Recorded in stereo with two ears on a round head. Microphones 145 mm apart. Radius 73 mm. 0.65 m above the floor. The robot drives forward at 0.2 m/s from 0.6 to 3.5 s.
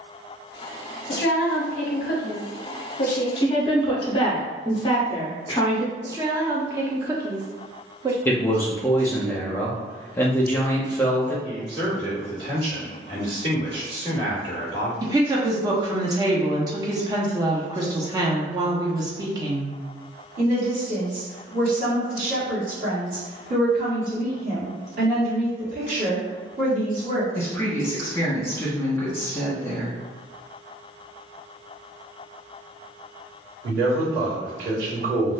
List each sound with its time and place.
1.1 s a woman speaking: 60° left (ahead or behind), 1.0 m
3.4 s a woman speaking: 35° left (ahead or behind), 0.8 m; by 5.9 s 30° left (ahead or behind), 0.8 m
6.0 s a woman speaking: 20° right (ahead or behind), 0.5 m
8.2 s a man speaking: 10° left (ahead or behind), 0.6 m
11.4 s a man speaking: 35° right (ahead or behind), 1.6 m
15.0 s a woman speaking: 25° right (ahead or behind), 0.7 m
20.4 s a woman speaking: 55° right (ahead or behind), 1.6 m
27.4 s a woman speaking: 15° left (ahead or behind), 0.9 m
33.6 s a man speaking: 60° right (ahead or behind), 1.9 m